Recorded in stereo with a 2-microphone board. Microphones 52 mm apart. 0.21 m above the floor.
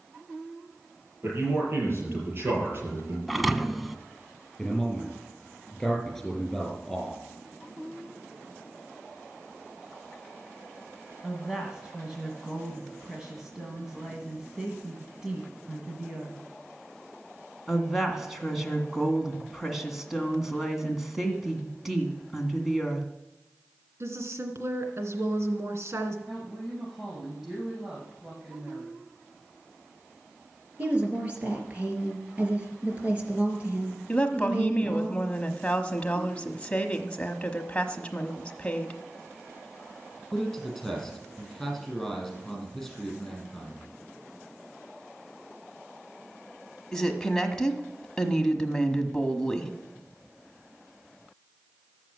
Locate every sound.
1.2 s a man speaking: 45° right (ahead or behind), 6 m
3.3 s a thud: centre (ahead or behind), 0.7 m
4.6 s a man speaking: 5° left (ahead or behind), 5 m
11.2 s a woman speaking: 10° right (ahead or behind), 1.7 m
17.7 s a woman speaking: 5° right (ahead or behind), 2 m
24.0 s a woman speaking: 55° right (ahead or behind), 2 m
26.3 s a woman speaking: 10° right (ahead or behind), 7.5 m
30.8 s a woman speaking: 25° right (ahead or behind), 3.5 m
34.1 s a woman speaking: 25° left (ahead or behind), 1.1 m
40.3 s a man speaking: centre (ahead or behind), 6 m
46.9 s a woman speaking: 10° left (ahead or behind), 1.5 m